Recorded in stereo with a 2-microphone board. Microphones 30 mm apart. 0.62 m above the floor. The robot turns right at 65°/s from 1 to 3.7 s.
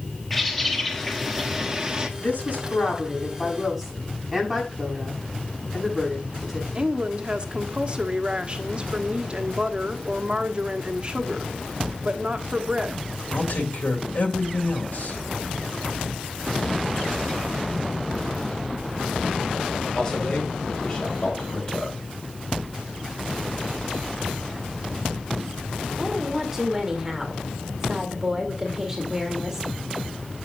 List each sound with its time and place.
0.3 s a bird: 5° left (ahead or behind), 1.2 m; by 2.1 s 20° right (ahead or behind), 1.2 m
2.2 s a woman speaking: 80° left, 6 m; by 6.7 s 175° left, 6 m
6.8 s a woman speaking: 30° right (ahead or behind), 1.0 m
13.3 s a man speaking: 65° left (ahead or behind), 3 m
19.9 s a man speaking: 30° left (ahead or behind), 4 m
26.0 s a woman speaking: 15° right (ahead or behind), 2 m